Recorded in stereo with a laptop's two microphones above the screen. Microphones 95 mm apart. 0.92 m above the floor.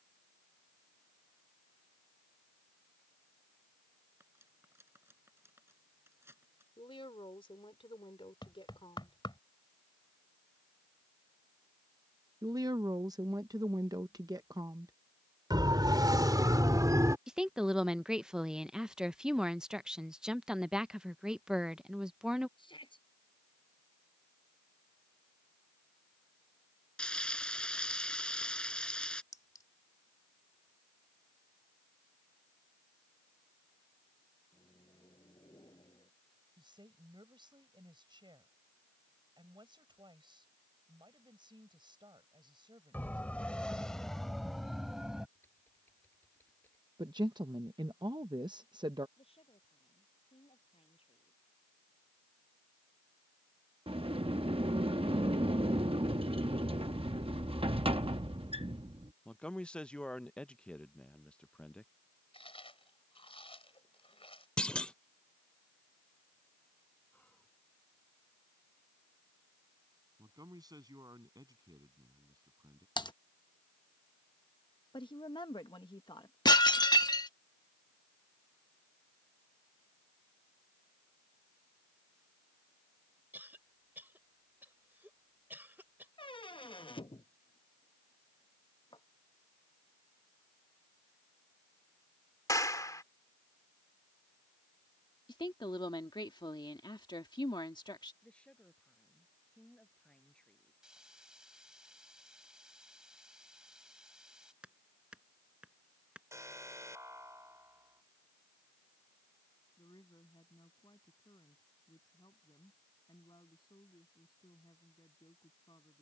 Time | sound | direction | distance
4.2 | cutlery clinking | 25° right (ahead or behind) | ?
6.8 | a woman speaking | 65° left (ahead or behind) | ?
8.4 | knocking | 50° left (ahead or behind) | ?
12.4 | a woman speaking | 40° right (ahead or behind) | ?
15.5 | a siren | 45° right (ahead or behind) | ?
17.3 | a woman speaking | 10° right (ahead or behind) | ?
22.6 | a shout | 60° left (ahead or behind) | ?
27.0 | frying | 10° left (ahead or behind) | ?
29.3 | a clink | 40° left (ahead or behind) | ?
34.5 | a microwave | 50° left (ahead or behind) | ?
36.6 | a woman speaking | 55° right (ahead or behind) | ?
42.9 | a siren | 20° left (ahead or behind) | ?
45.4 | typing on a keyboard | 25° left (ahead or behind) | ?
47.0 | a woman speaking | 50° right (ahead or behind) | ?
49.2 | a woman speaking | 85° left | ?
53.9 | a sliding door | 75° right (ahead or behind) | ?
59.2 | a man speaking | 10° left (ahead or behind) | ?
62.3 | chewing | 80° left | ?
64.6 | a clunk | 10° left (ahead or behind) | ?
67.1 | whispering | 20° left (ahead or behind) | ?
70.2 | a man speaking | 45° right (ahead or behind) | ?
73.0 | typing on a keyboard | 55° left (ahead or behind) | ?
74.9 | a woman speaking | 55° left (ahead or behind) | ?
76.5 | dishes clattering | 45° left (ahead or behind) | ?
83.3 | a cough | 20° right (ahead or behind) | ?
86.2 | a squeak | 60° left (ahead or behind) | ?
92.5 | a clap | 40° left (ahead or behind) | ?
95.3 | a woman speaking | 50° left (ahead or behind) | ?
98.2 | a woman speaking | 10° left (ahead or behind) | ?
100.8 | frying | 5° right (ahead or behind) | ?
104.6 | hammering | 10° right (ahead or behind) | ?
106.3 | an alarm | 30° right (ahead or behind) | ?
109.8 | a woman speaking | 45° left (ahead or behind) | ?